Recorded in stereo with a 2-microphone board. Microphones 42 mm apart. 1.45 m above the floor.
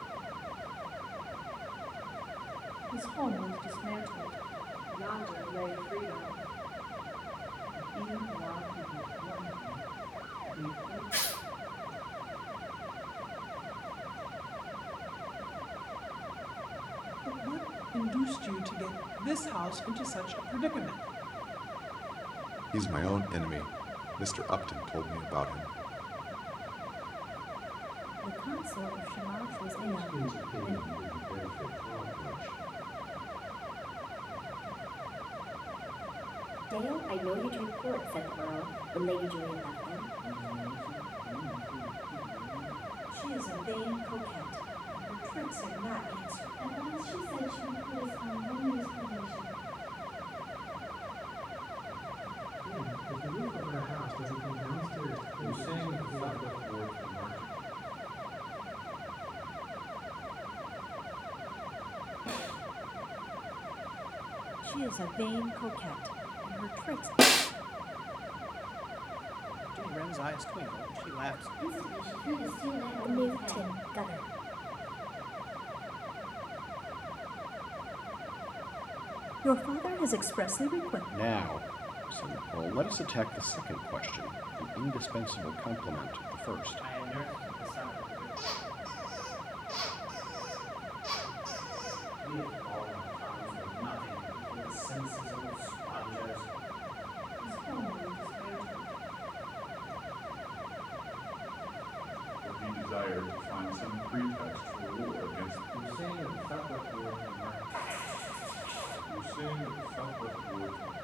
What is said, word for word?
His home was dismantled. Yonder lay freedom. Even while he was wondering, but what induced you to get this house into such a predicament? He's my own enemy. Mister Upton told me about him. The consort of Shamash was Aeon. Dale, I know you to report, said the Earl, when Lady Julia left them. She is a vain coquette. Her tricks are not answered. And once she said she would put us on Romeo's probation. Yeah, if the roof of our house doesn't come downstairs, you're saying the flood got bored from market. She is a vain coquette. Her tricks. Jenny Wren's eyes twinkled and she laughed. Instantly, she threw the steel net over his head. Gutter. Your father has expressly requested. Now, said Nicole, let us attack the second question, an indispensable complement to the first. I am nurse to the son of the We have all our times for nothing but the senses of the squanders. His home was dismantled. But he desired to find some pretext for war against the You're saying that the Southwest War from March. You're saying that the Southwest War from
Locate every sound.
2.9 s a woman speaking: 20° right (ahead or behind), 2 m
4.9 s a woman speaking: 45° left (ahead or behind), 1.5 m
7.8 s a man speaking: 25° right (ahead or behind), 3.5 m
11.1 s tearing paper: 75° left (ahead or behind), 5.5 m
17.2 s a woman speaking: 5° left (ahead or behind), 1.2 m
22.7 s a man speaking: 5° left (ahead or behind), 0.6 m
28.2 s a woman speaking: 75° left (ahead or behind), 1.4 m
29.8 s a man speaking: 40° left (ahead or behind), 3 m
36.7 s a woman speaking: 60° left (ahead or behind), 2.5 m
40.2 s a man speaking: 30° left (ahead or behind), 2.5 m
43.1 s a woman speaking: 65° left (ahead or behind), 4.5 m
46.6 s a woman speaking: 20° right (ahead or behind), 3.5 m
52.6 s a man speaking: 20° left (ahead or behind), 4 m
55.4 s a man speaking: 60° left (ahead or behind), 3 m
62.3 s a snare drum: 35° left (ahead or behind), 3 m
64.6 s a woman speaking: 45° left (ahead or behind), 0.5 m
67.2 s a snare drum: centre (ahead or behind), 0.6 m
69.8 s a man speaking: 5° right (ahead or behind), 0.8 m
71.6 s a woman speaking: 55° left (ahead or behind), 7 m
73.0 s a woman speaking: 50° right (ahead or behind), 0.7 m
79.4 s a woman speaking: 60° left (ahead or behind), 0.8 m
81.1 s a man speaking: 35° left (ahead or behind), 0.6 m
86.8 s a man speaking: 10° right (ahead or behind), 3.5 m
88.4 s a squeak: 15° left (ahead or behind), 4.5 m
92.2 s a man speaking: 75° left (ahead or behind), 4 m
97.4 s a woman speaking: 20° left (ahead or behind), 8 m
102.4 s a man speaking: 70° left (ahead or behind), 3 m
105.7 s a man speaking: 50° left (ahead or behind), 2 m
107.7 s dripping: 70° left (ahead or behind), 2.5 m
109.1 s a man speaking: 90° left, 3 m